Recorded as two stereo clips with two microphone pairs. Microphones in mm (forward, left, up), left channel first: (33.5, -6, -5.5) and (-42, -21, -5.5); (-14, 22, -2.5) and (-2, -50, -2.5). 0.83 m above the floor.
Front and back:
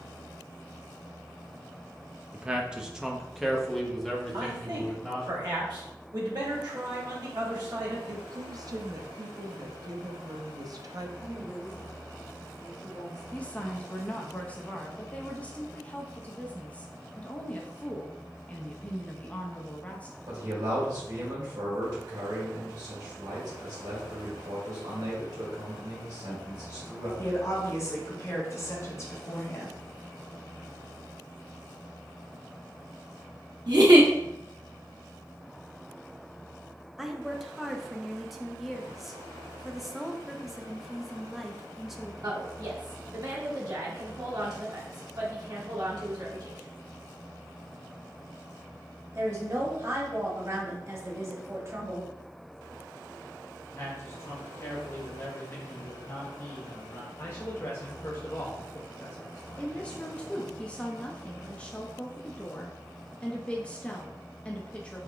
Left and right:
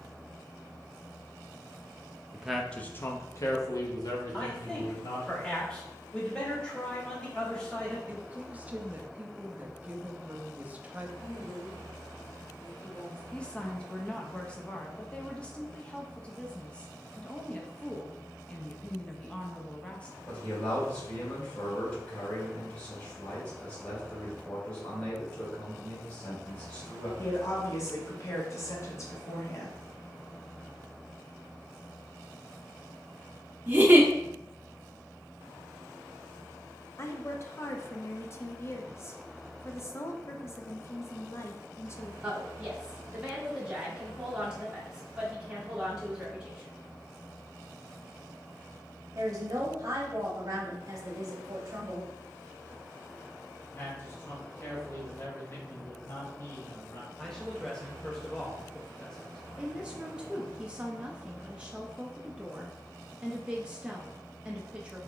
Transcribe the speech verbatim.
Packed his trunk carefully with everything. I think not... perhaps we'd better try on the other side of it. It proves to him that people have given money this type of money. These signs were not works of art, but they were distinctly helpful to business, and only a fool, in the opinion of the Honorable Rascal. But he allowed his vehement fervor to carry him into such flights as left the reporters unable to accompany his sentences to well. He had obviously prepared the sentence beforehand. I had worked hard for nearly two years, for the sole purpose of infusing life into... Oh, yes. The man with the jag can hold on to the fence, but he can't hold on to his reputation. There is no high wall around him as there is at Fort Trumbull. Packed his trunk carefully with everything he would not need on the run. I shall address him first of all. In this room, too, he saw nothing but a shelf over the door, and a big stone, and a pitcher of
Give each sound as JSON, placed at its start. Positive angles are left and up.
{"t": 2.3, "sound": "a man speaking", "azimuth_deg": -130, "distance_m": 0.5}
{"t": 4.3, "sound": "a man speaking", "azimuth_deg": 175, "distance_m": 1.9}
{"t": 8.1, "sound": "a woman speaking", "azimuth_deg": -145, "distance_m": 0.6}
{"t": 11.2, "sound": "a woman speaking", "azimuth_deg": 160, "distance_m": 1.5}
{"t": 13.3, "sound": "a woman speaking", "azimuth_deg": 50, "distance_m": 0.6}
{"t": 20.3, "sound": "a man speaking", "azimuth_deg": 165, "distance_m": 2.0}
{"t": 27.2, "sound": "a woman speaking", "azimuth_deg": 55, "distance_m": 1.0}
{"t": 33.7, "sound": "a giggle", "azimuth_deg": -145, "distance_m": 0.9}
{"t": 37.0, "sound": "a woman speaking", "azimuth_deg": 105, "distance_m": 0.5}
{"t": 42.2, "sound": "a woman speaking", "azimuth_deg": -155, "distance_m": 1.7}
{"t": 49.1, "sound": "a woman speaking", "azimuth_deg": -115, "distance_m": 1.2}
{"t": 53.6, "sound": "a man speaking", "azimuth_deg": 50, "distance_m": 1.7}
{"t": 57.2, "sound": "a man speaking", "azimuth_deg": 25, "distance_m": 0.7}
{"t": 59.6, "sound": "a woman speaking", "azimuth_deg": -35, "distance_m": 0.5}